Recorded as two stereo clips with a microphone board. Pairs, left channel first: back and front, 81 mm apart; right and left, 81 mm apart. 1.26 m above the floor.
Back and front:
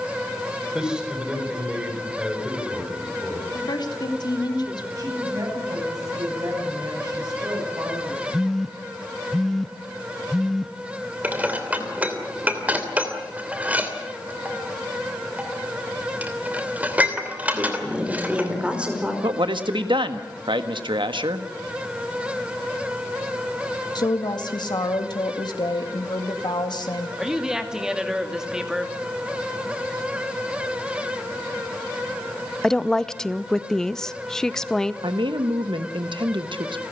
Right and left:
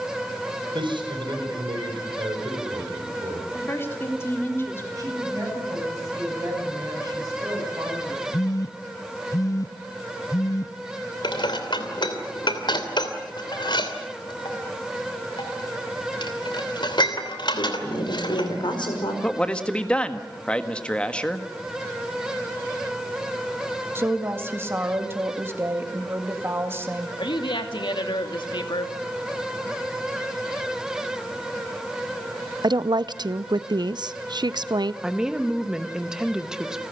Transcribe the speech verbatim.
First fifteen inches repeated replicates see eleven years and still follow. But what is to be done, right, Mister Asher? So thus he sorrowed till it was day, and heard the fowls sing. Are you the acting editor of this paper? I don't like to, with these, she explained. I made a movement intended to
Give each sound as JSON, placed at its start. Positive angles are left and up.
{"t": 0.7, "sound": "a man speaking", "azimuth_deg": 80, "distance_m": 6.0}
{"t": 3.5, "sound": "a woman speaking", "azimuth_deg": -150, "distance_m": 3.5}
{"t": 5.0, "sound": "a woman speaking", "azimuth_deg": 45, "distance_m": 9.5}
{"t": 8.3, "sound": "a phone buzzing", "azimuth_deg": -90, "distance_m": 0.5}
{"t": 11.2, "sound": "dishes clattering", "azimuth_deg": -70, "distance_m": 3.0}
{"t": 17.6, "sound": "a woman speaking", "azimuth_deg": -75, "distance_m": 5.5}
{"t": 19.2, "sound": "a man speaking", "azimuth_deg": -10, "distance_m": 1.5}
{"t": 23.9, "sound": "a woman speaking", "azimuth_deg": 150, "distance_m": 2.5}
{"t": 27.2, "sound": "a woman speaking", "azimuth_deg": -85, "distance_m": 2.5}
{"t": 32.6, "sound": "a woman speaking", "azimuth_deg": 95, "distance_m": 0.7}
{"t": 35.0, "sound": "a woman speaking", "azimuth_deg": 10, "distance_m": 1.2}